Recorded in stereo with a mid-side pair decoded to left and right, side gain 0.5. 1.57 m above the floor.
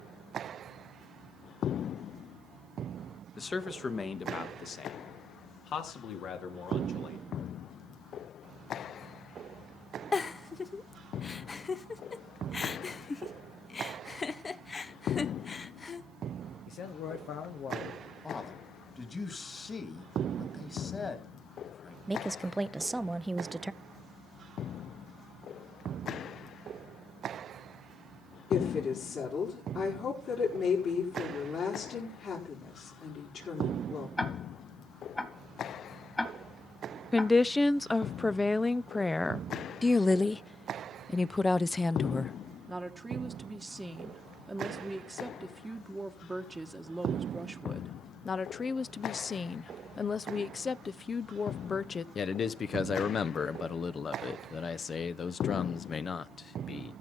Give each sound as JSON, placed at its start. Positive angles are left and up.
{"t": 3.4, "sound": "a man speaking", "azimuth_deg": 25, "distance_m": 1.3}
{"t": 10.1, "sound": "a giggle", "azimuth_deg": 30, "distance_m": 0.7}
{"t": 16.7, "sound": "a man speaking", "azimuth_deg": 65, "distance_m": 1.2}
{"t": 18.2, "sound": "a man speaking", "azimuth_deg": 25, "distance_m": 2.5}
{"t": 22.1, "sound": "a woman speaking", "azimuth_deg": -15, "distance_m": 0.7}
{"t": 28.5, "sound": "a woman speaking", "azimuth_deg": 50, "distance_m": 4.5}
{"t": 34.2, "sound": "ticking", "azimuth_deg": 10, "distance_m": 2.0}
{"t": 37.1, "sound": "a woman speaking", "azimuth_deg": 15, "distance_m": 0.5}
{"t": 39.8, "sound": "a woman speaking", "azimuth_deg": 15, "distance_m": 0.6}
{"t": 42.7, "sound": "a woman speaking", "azimuth_deg": -15, "distance_m": 1.2}
{"t": 48.2, "sound": "a woman speaking", "azimuth_deg": 35, "distance_m": 0.7}
{"t": 52.1, "sound": "a man speaking", "azimuth_deg": 40, "distance_m": 0.8}